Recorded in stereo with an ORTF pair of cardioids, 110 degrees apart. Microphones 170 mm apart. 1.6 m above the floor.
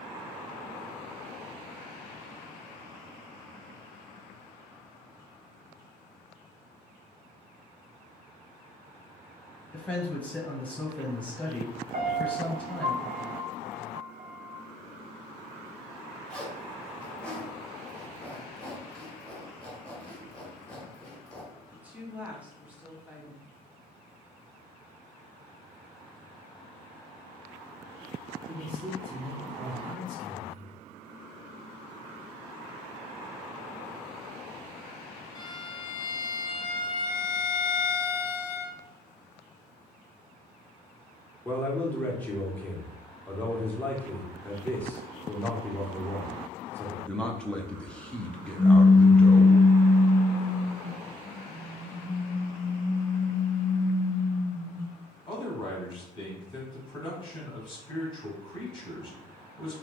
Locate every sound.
9.7 s a man speaking: 10° left, 1.4 m
11.9 s a piano: 50° right, 0.9 m
16.3 s a zipper: 5° left, 1.1 m
21.7 s a woman speaking: 10° right, 1.1 m
28.5 s a man speaking: straight ahead, 0.7 m
35.4 s a violin: 30° left, 0.6 m
41.5 s a man speaking: 10° left, 1.0 m
47.1 s a man speaking: 5° left, 0.6 m
48.6 s a pop: 5° left, 1.2 m
55.3 s a man speaking: 20° left, 1.3 m